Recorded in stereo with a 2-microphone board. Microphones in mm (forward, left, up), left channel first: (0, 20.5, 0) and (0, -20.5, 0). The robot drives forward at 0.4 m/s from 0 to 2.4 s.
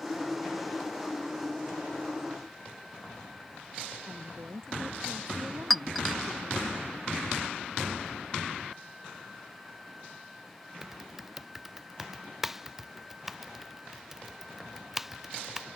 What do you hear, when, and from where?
4.1 s a woman speaking: 70° right (ahead or behind)
5.7 s a clink: centre (ahead or behind)
10.8 s typing on a keyboard: 5° right (ahead or behind)